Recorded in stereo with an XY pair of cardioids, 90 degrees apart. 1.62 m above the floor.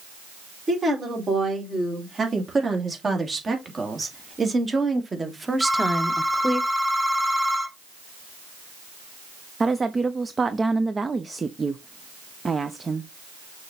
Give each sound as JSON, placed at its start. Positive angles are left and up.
{"t": 0.7, "sound": "a woman speaking", "azimuth_deg": -40, "distance_m": 4.5}
{"t": 5.6, "sound": "a phone ringing", "azimuth_deg": -5, "distance_m": 2.0}
{"t": 9.6, "sound": "a woman speaking", "azimuth_deg": -30, "distance_m": 0.6}